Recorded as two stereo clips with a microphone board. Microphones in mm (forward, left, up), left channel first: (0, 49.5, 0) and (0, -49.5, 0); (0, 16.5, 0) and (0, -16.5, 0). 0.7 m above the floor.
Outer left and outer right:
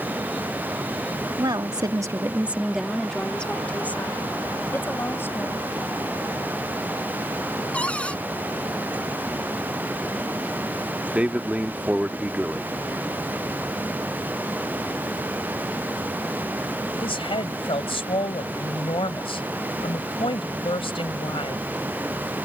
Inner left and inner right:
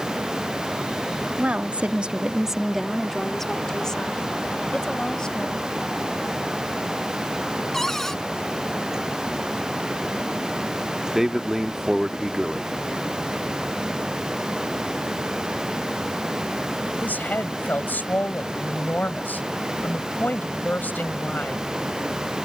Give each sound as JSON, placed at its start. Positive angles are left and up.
{"t": 1.4, "sound": "a woman speaking", "side_deg": -45}
{"t": 7.7, "sound": "a cupboard door", "side_deg": 15}
{"t": 11.2, "sound": "a man speaking", "side_deg": -15}
{"t": 17.0, "sound": "a woman speaking", "side_deg": 75}